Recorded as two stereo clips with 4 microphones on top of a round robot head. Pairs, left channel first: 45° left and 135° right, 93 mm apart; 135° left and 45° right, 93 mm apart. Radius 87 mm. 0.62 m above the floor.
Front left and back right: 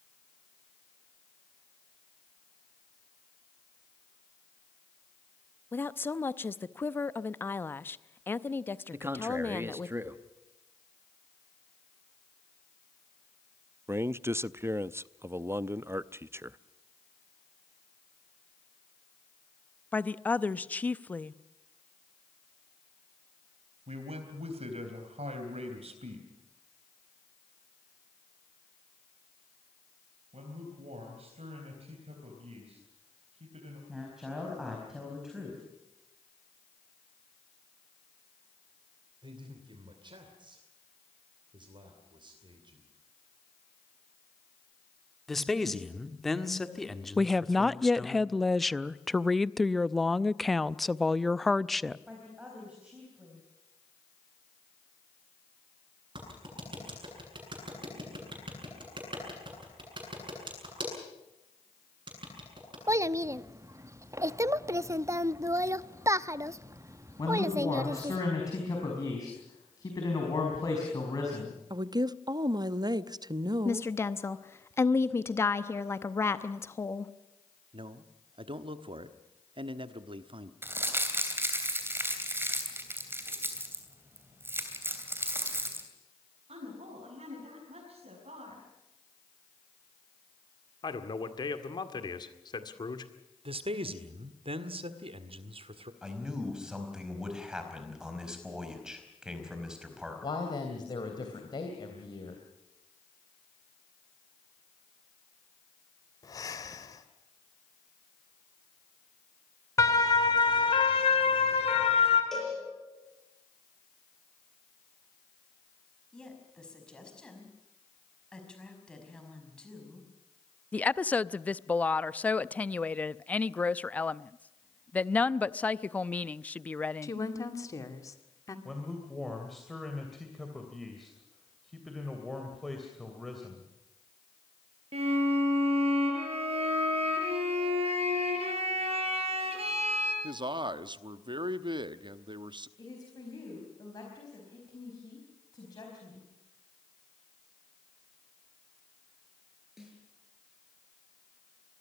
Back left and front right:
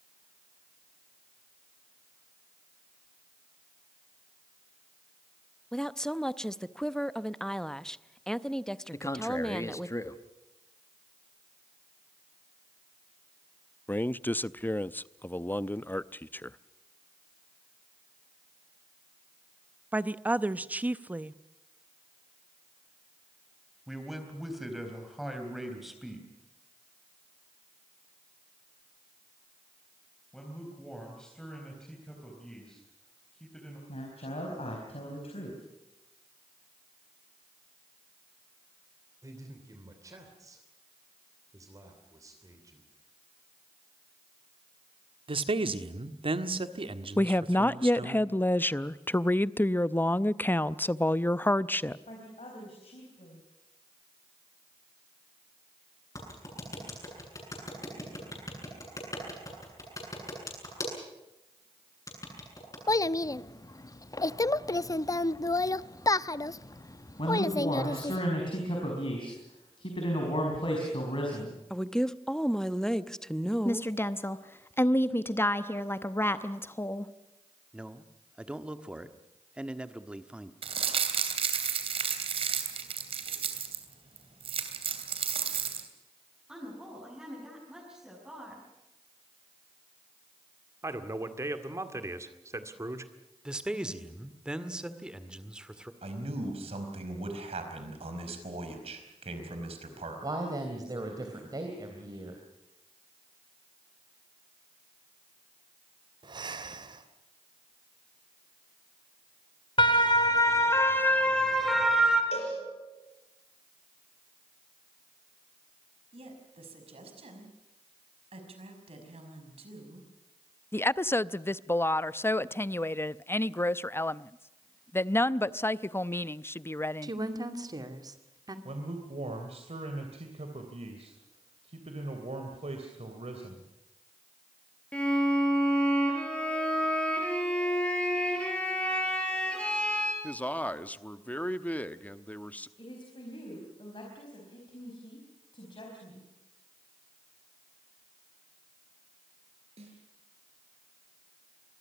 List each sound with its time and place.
5.7 s a woman speaking: 60° left, 0.7 m
8.9 s a man speaking: 175° left, 1.4 m
13.9 s a man speaking: 170° right, 0.6 m
19.9 s a woman speaking: straight ahead, 0.7 m
23.9 s a man speaking: 135° right, 3.5 m
30.3 s a man speaking: 145° right, 4 m
33.9 s a woman speaking: 140° left, 4.5 m
39.2 s a man speaking: 100° right, 3 m
45.3 s a man speaking: 40° right, 1.6 m
47.2 s a woman speaking: 135° left, 0.5 m
52.1 s a woman speaking: 150° left, 5 m
56.1 s a clap: 170° right, 8.5 m
62.9 s a child speaking: 175° left, 0.6 m
67.2 s a man speaking: 100° left, 4.5 m
71.7 s a woman speaking: 145° right, 0.8 m
73.7 s a woman speaking: 85° left, 0.9 m
77.7 s a man speaking: 125° right, 1.4 m
80.6 s crumpling: 65° right, 3 m
86.5 s a woman speaking: 125° right, 6.5 m
90.8 s a man speaking: 10° left, 2 m
93.5 s a man speaking: 125° right, 1.8 m
96.0 s a man speaking: 50° right, 5 m
100.2 s a woman speaking: 5° left, 3 m
106.2 s breathing: 5° right, 1.7 m
109.8 s a siren: 105° left, 2.5 m; by 112.2 s 35° left, 3.5 m
112.3 s a cowbell: 135° left, 6.5 m
116.1 s a woman speaking: 35° right, 5.5 m
120.7 s a woman speaking: 105° left, 0.5 m
127.0 s a woman speaking: 5° right, 2.5 m
128.7 s a man speaking: 40° right, 2.5 m
134.9 s a violin: 150° right, 4.5 m
140.2 s a man speaking: 155° right, 1.0 m
142.8 s a woman speaking: 95° left, 4.5 m
149.8 s a snare drum: 45° right, 8.5 m